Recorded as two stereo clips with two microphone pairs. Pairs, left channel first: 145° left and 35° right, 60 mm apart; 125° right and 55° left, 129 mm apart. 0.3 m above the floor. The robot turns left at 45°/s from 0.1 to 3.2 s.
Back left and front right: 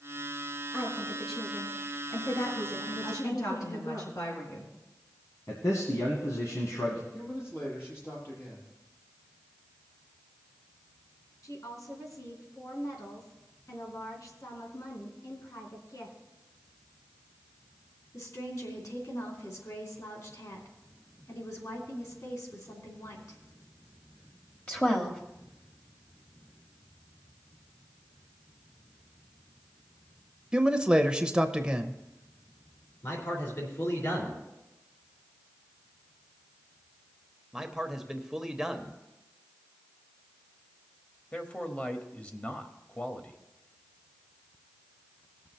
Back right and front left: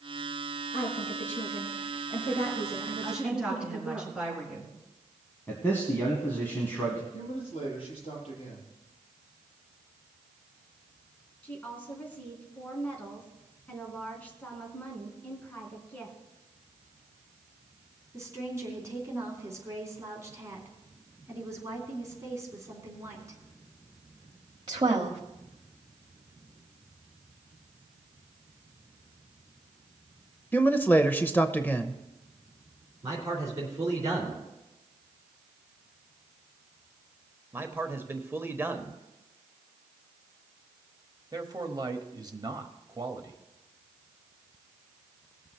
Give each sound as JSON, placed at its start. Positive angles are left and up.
{"t": 0.7, "sound": "a woman speaking", "azimuth_deg": -105, "distance_m": 5.5}
{"t": 3.0, "sound": "a woman speaking", "azimuth_deg": 145, "distance_m": 4.0}
{"t": 5.5, "sound": "a man speaking", "azimuth_deg": 160, "distance_m": 2.0}
{"t": 7.1, "sound": "a man speaking", "azimuth_deg": -170, "distance_m": 6.0}
{"t": 11.4, "sound": "a woman speaking", "azimuth_deg": 155, "distance_m": 3.0}
{"t": 18.1, "sound": "a woman speaking", "azimuth_deg": 120, "distance_m": 3.0}
{"t": 24.7, "sound": "a woman speaking", "azimuth_deg": 90, "distance_m": 1.2}
{"t": 30.5, "sound": "a man speaking", "azimuth_deg": -80, "distance_m": 0.9}
{"t": 33.0, "sound": "a man speaking", "azimuth_deg": 115, "distance_m": 3.5}
{"t": 37.5, "sound": "a man speaking", "azimuth_deg": 25, "distance_m": 1.0}
{"t": 41.3, "sound": "a man speaking", "azimuth_deg": 85, "distance_m": 1.1}